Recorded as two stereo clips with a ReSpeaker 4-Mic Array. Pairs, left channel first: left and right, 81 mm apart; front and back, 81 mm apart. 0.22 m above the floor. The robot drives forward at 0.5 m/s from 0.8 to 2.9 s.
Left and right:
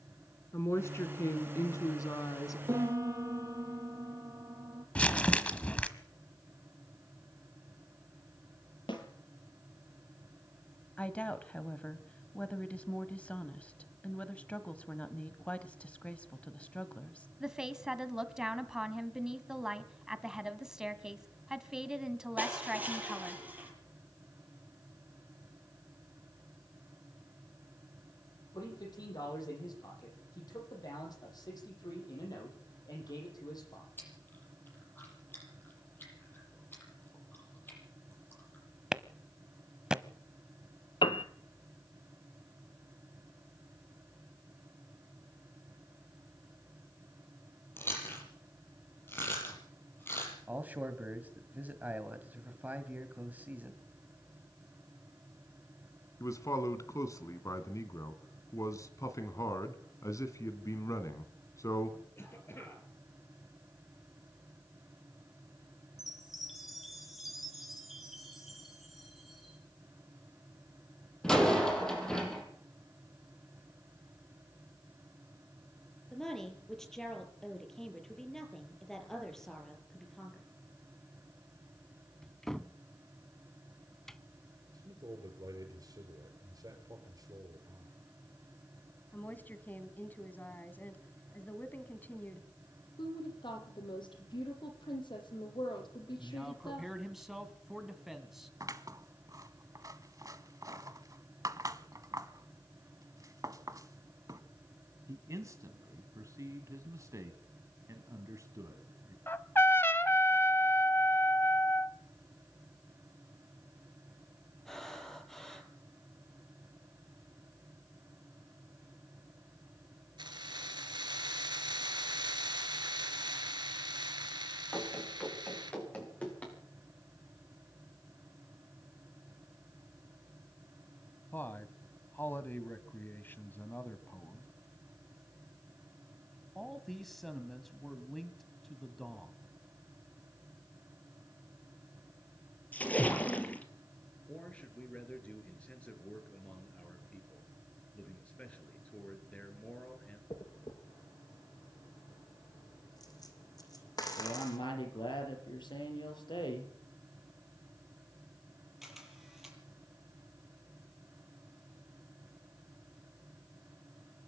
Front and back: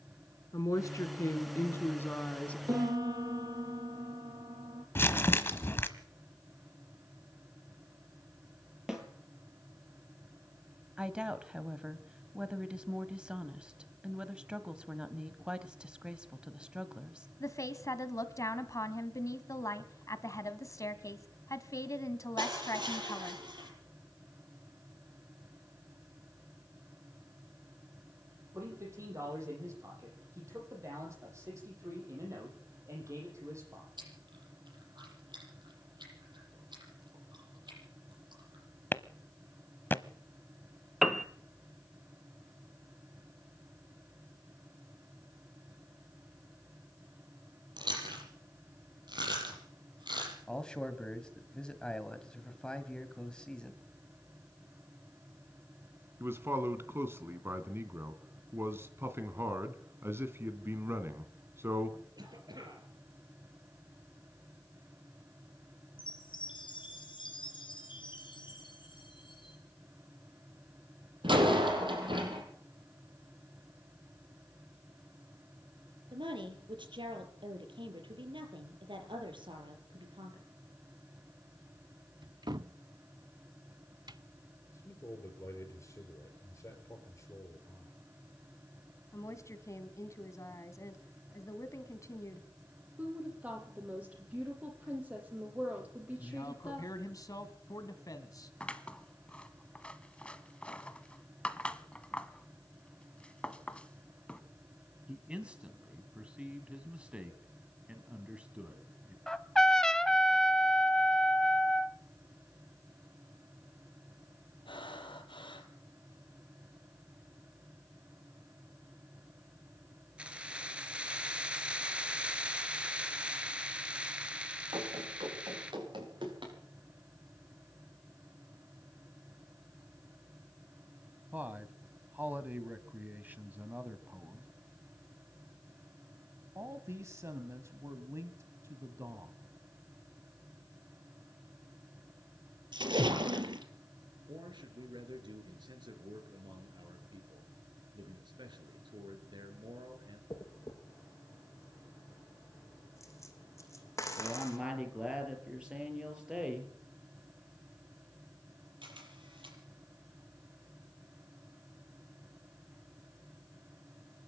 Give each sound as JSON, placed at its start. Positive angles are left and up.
{"t": 0.5, "sound": "a woman speaking", "azimuth_deg": 40, "distance_m": 1.9}
{"t": 2.7, "sound": "a piano", "azimuth_deg": -135, "distance_m": 2.5}
{"t": 5.0, "sound": "crumpling", "azimuth_deg": 30, "distance_m": 1.2}
{"t": 8.9, "sound": "a snare drum", "azimuth_deg": 95, "distance_m": 4.0}
{"t": 11.0, "sound": "a woman speaking", "azimuth_deg": 125, "distance_m": 1.0}
{"t": 17.4, "sound": "a woman speaking", "azimuth_deg": -10, "distance_m": 1.6}
{"t": 22.4, "sound": "crushing", "azimuth_deg": -160, "distance_m": 6.5}
{"t": 28.5, "sound": "a man speaking", "azimuth_deg": 125, "distance_m": 9.5}
{"t": 34.0, "sound": "chewing", "azimuth_deg": 155, "distance_m": 8.5}
{"t": 38.9, "sound": "a clap", "azimuth_deg": -20, "distance_m": 0.8}
{"t": 41.0, "sound": "a piano", "azimuth_deg": 90, "distance_m": 1.1}
{"t": 47.8, "sound": "chewing", "azimuth_deg": 150, "distance_m": 6.5}
{"t": 50.5, "sound": "a man speaking", "azimuth_deg": -60, "distance_m": 1.6}
{"t": 56.2, "sound": "a man speaking", "azimuth_deg": 125, "distance_m": 2.5}
{"t": 62.2, "sound": "a cough", "azimuth_deg": 150, "distance_m": 4.5}
{"t": 66.0, "sound": "a chime", "azimuth_deg": -5, "distance_m": 4.0}
{"t": 71.2, "sound": "a door slam", "azimuth_deg": 170, "distance_m": 5.5}
{"t": 76.1, "sound": "a woman speaking", "azimuth_deg": 175, "distance_m": 5.0}
{"t": 82.2, "sound": "a cupboard door", "azimuth_deg": 175, "distance_m": 0.6}
{"t": 84.7, "sound": "a man speaking", "azimuth_deg": -50, "distance_m": 5.5}
{"t": 89.1, "sound": "a woman speaking", "azimuth_deg": 30, "distance_m": 1.8}
{"t": 93.0, "sound": "a woman speaking", "azimuth_deg": 110, "distance_m": 7.5}
{"t": 96.2, "sound": "a man speaking", "azimuth_deg": -5, "distance_m": 1.6}
{"t": 98.6, "sound": "scissors", "azimuth_deg": -70, "distance_m": 1.2}
{"t": 105.1, "sound": "a man speaking", "azimuth_deg": -110, "distance_m": 1.6}
{"t": 109.3, "sound": "a trumpet", "azimuth_deg": 75, "distance_m": 0.8}
{"t": 114.7, "sound": "breathing", "azimuth_deg": 5, "distance_m": 2.5}
{"t": 120.2, "sound": "keys jangling", "azimuth_deg": -105, "distance_m": 2.0}
{"t": 124.7, "sound": "running footsteps", "azimuth_deg": 165, "distance_m": 7.0}
{"t": 131.3, "sound": "a man speaking", "azimuth_deg": 130, "distance_m": 1.3}
{"t": 136.6, "sound": "a man speaking", "azimuth_deg": 175, "distance_m": 1.3}
{"t": 142.7, "sound": "a splash", "azimuth_deg": 160, "distance_m": 1.7}
{"t": 144.3, "sound": "a man speaking", "azimuth_deg": 165, "distance_m": 4.5}
{"t": 150.3, "sound": "a dropped coin", "azimuth_deg": 55, "distance_m": 3.5}
{"t": 154.2, "sound": "a man speaking", "azimuth_deg": 100, "distance_m": 5.5}
{"t": 158.8, "sound": "a camera shutter", "azimuth_deg": -175, "distance_m": 6.0}